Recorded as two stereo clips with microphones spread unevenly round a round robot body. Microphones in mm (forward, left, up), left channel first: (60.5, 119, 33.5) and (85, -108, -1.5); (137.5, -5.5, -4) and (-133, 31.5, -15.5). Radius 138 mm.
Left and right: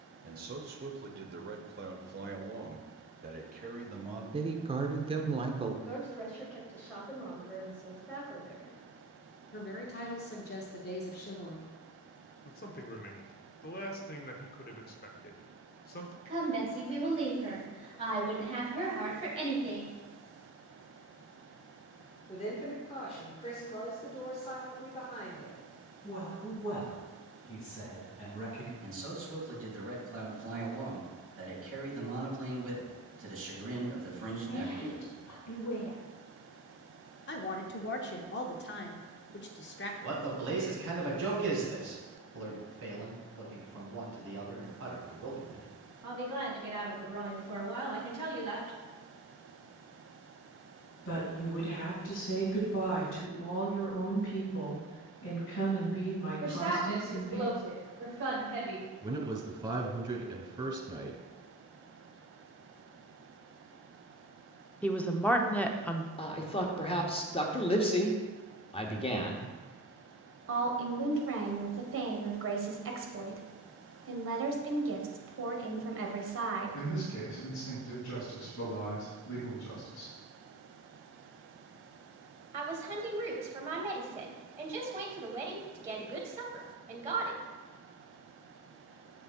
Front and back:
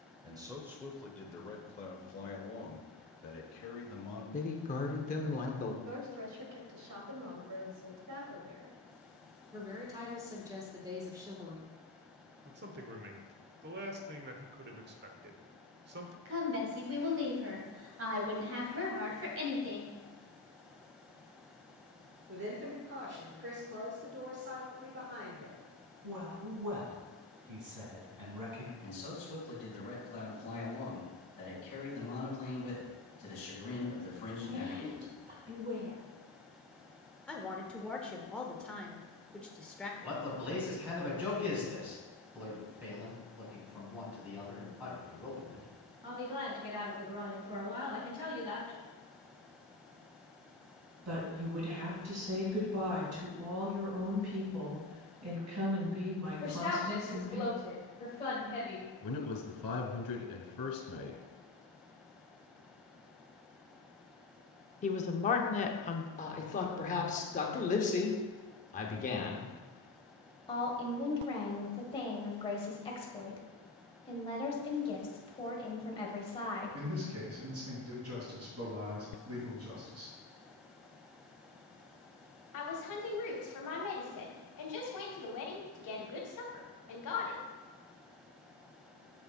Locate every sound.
0.2 s a man speaking: 120° right, 1.3 m; by 4.2 s 35° right, 2.0 m
4.3 s a woman speaking: 55° right, 1.1 m
5.8 s a woman speaking: 175° right, 2.0 m
9.5 s a woman speaking: 110° left, 1.0 m
12.4 s a man speaking: 140° left, 0.9 m
16.2 s a woman speaking: 150° right, 2 m
22.3 s a woman speaking: 165° left, 1.1 m
26.0 s a man speaking: 165° left, 3 m
28.8 s a man speaking: 75° right, 3 m
34.3 s a woman speaking: 110° left, 3.5 m
37.3 s a woman speaking: 80° left, 1.1 m
40.0 s a man speaking: 105° right, 4 m
46.0 s a woman speaking: 115° right, 3.5 m
51.0 s a woman speaking: 145° left, 3.5 m
56.4 s a woman speaking: 75° right, 2 m
59.0 s a man speaking: 15° right, 2.5 m
64.8 s a woman speaking: straight ahead, 0.7 m
66.2 s a man speaking: 35° left, 1.2 m
70.5 s a woman speaking: 80° right, 1.7 m
76.7 s a man speaking: 135° left, 3.5 m
82.5 s a woman speaking: 25° right, 2.5 m